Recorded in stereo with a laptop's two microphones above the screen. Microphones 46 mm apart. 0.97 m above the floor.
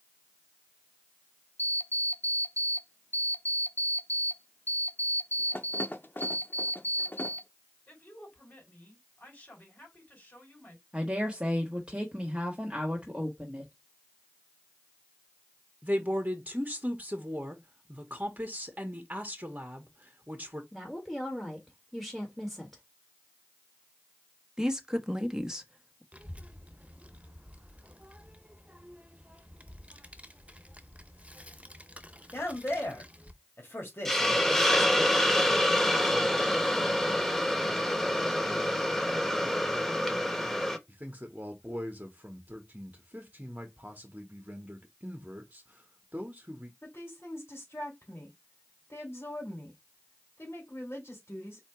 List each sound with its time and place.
1.6 s an alarm clock: 45° left (ahead or behind), 0.7 m
7.9 s a woman speaking: 35° left (ahead or behind), 3.5 m
10.9 s a woman speaking: 25° right (ahead or behind), 1.2 m
15.8 s a woman speaking: 35° right (ahead or behind), 1.1 m
20.7 s a woman speaking: 5° left (ahead or behind), 2.0 m
24.6 s a woman speaking: 15° right (ahead or behind), 1.1 m
26.1 s a child speaking: 30° right (ahead or behind), 0.6 m
32.3 s a man speaking: 60° left (ahead or behind), 2 m
34.0 s a hiss: 5° left (ahead or behind), 0.6 m
40.9 s a man speaking: 35° right (ahead or behind), 0.9 m
46.8 s a woman speaking: 60° left (ahead or behind), 3 m